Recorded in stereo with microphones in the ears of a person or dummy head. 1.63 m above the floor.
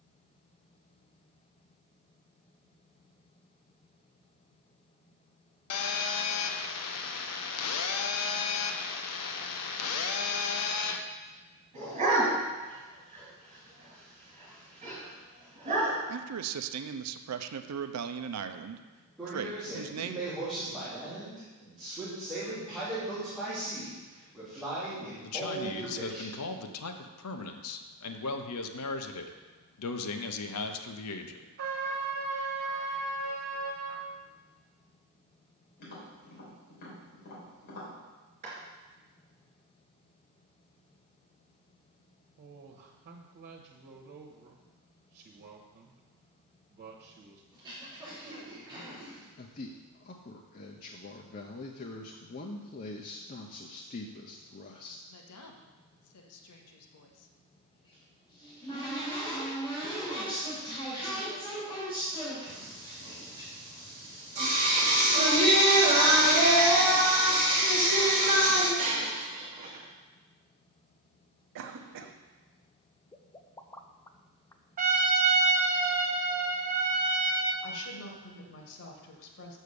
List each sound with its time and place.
5.7 s a phone buzzing: 80° left, 0.8 m
11.7 s a dog barking: 30° right (ahead or behind), 4.5 m
16.1 s a man speaking: 80° right, 0.7 m
19.2 s a man speaking: 5° left (ahead or behind), 2.5 m
25.2 s a man speaking: 75° left (ahead or behind), 1.0 m
31.6 s a trumpet: 50° right (ahead or behind), 1.9 m
35.8 s tapping: 55° left (ahead or behind), 3 m
38.4 s a clap: 40° right (ahead or behind), 3 m
42.4 s a man speaking: 50° right (ahead or behind), 1.2 m
47.5 s throat clearing: 15° right (ahead or behind), 3.5 m
49.4 s a man speaking: 40° left (ahead or behind), 0.7 m
55.1 s a woman speaking: 85° left, 1.4 m
57.7 s a cupboard door: 30° left (ahead or behind), 3.5 m
62.5 s singing: 30° right (ahead or behind), 3 m
68.8 s breaking glass: 35° right (ahead or behind), 1.5 m
71.5 s a cough: 60° right (ahead or behind), 0.9 m
73.1 s a pop: 20° left (ahead or behind), 0.6 m
74.8 s a trumpet: 35° right (ahead or behind), 1.2 m
77.6 s a woman speaking: 65° left (ahead or behind), 1.7 m